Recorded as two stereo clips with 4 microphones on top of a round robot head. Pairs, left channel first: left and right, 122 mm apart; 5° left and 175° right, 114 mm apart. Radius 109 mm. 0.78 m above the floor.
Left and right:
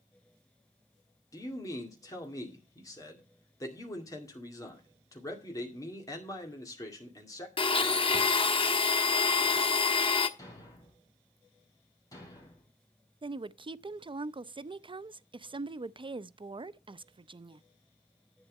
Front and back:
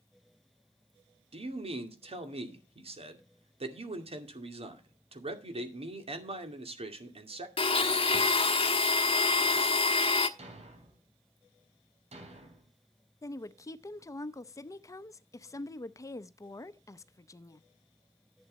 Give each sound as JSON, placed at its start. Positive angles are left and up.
{"t": 1.3, "sound": "a man speaking", "azimuth_deg": 155, "distance_m": 2.5}
{"t": 7.6, "sound": "a blender", "azimuth_deg": 45, "distance_m": 1.2}
{"t": 10.4, "sound": "a thud", "azimuth_deg": 160, "distance_m": 4.0}
{"t": 13.2, "sound": "a woman speaking", "azimuth_deg": -50, "distance_m": 0.6}